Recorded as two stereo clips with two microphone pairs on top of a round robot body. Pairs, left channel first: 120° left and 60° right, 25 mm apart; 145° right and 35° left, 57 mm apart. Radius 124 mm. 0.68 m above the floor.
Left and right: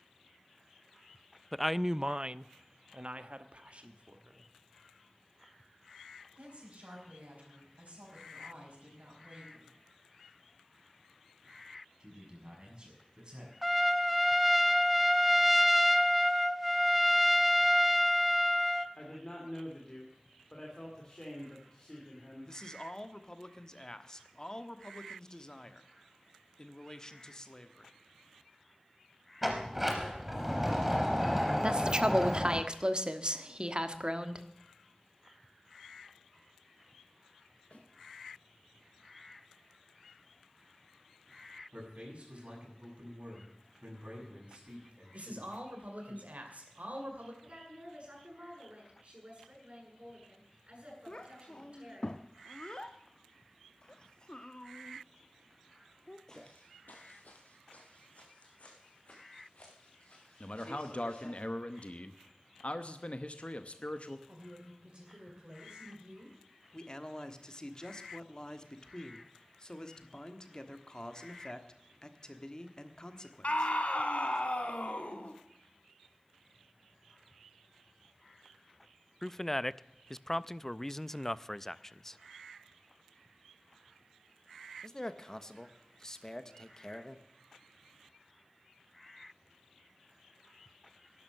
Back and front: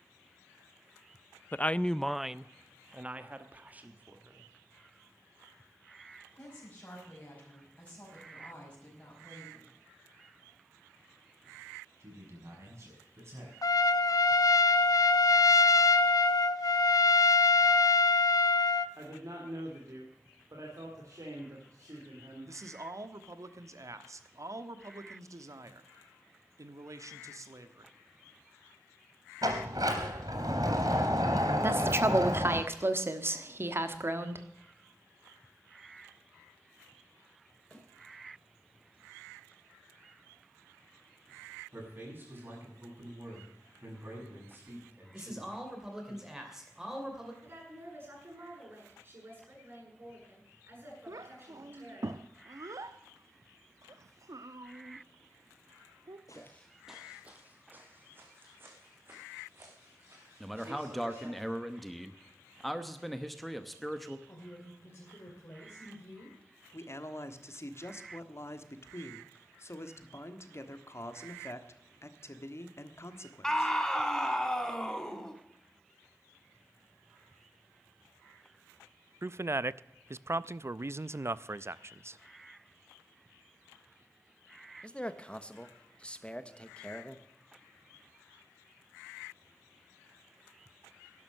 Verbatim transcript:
But I knew mine, and I had a passion for her. Glancing sharply at her, I saw that her eyes did not waver. Judy did not answer. Its head. I did not know the Duke, but I felt ashamed of choosing him. This is all Republicans ask, all Republicans desire in relation to slavery. That's the trouble with high explosives, he half groaned. Her face was like an open word, when bravely speak. This is all Republicans ask, all Republicans... But I'm nervous, I'll hear Mom away, she whispered, laying hold of him, as if for protection and terror. No matter how dark an error indeed, ours has been a history of spiritual... Of your particular place in view? We analyze to see just what lies between, so as to bind together cause and effect, activity and consequence. Ow! True fanatic, his promptings were reasons enough for his actions. Is there a constable to spare to take care of him?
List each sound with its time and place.
1.5 s a woman speaking: 165° right, 0.5 m; by 4.5 s 25° right, 1.7 m
6.3 s a woman speaking: 80° right, 5.5 m
12.0 s a man speaking: 5° right, 6.5 m
13.6 s a trumpet: 150° right, 0.7 m
19.0 s a man speaking: 55° left, 3 m
22.5 s a man speaking: 55° left, 1.3 m
29.4 s a sliding door: 20° left, 0.5 m
31.6 s a woman speaking: 10° right, 1.4 m
37.7 s a snare drum: 140° left, 4 m
41.7 s a man speaking: 20° right, 7.5 m
45.1 s a man speaking: 50° right, 2.5 m
47.4 s a woman speaking: 20° right, 8.5 m
51.1 s a child speaking: 60° left, 0.7 m
56.3 s footsteps: 170° right, 0.7 m; by 61.4 s 80° left, 5 m
60.4 s a man speaking: 125° left, 1.0 m
64.3 s a woman speaking: 100° right, 3 m
66.7 s a man speaking: straight behind, 1.4 m
73.4 s a scream: 135° left, 2.5 m
79.2 s a man speaking: 50° left, 0.6 m
84.8 s a man speaking: 165° left, 1.3 m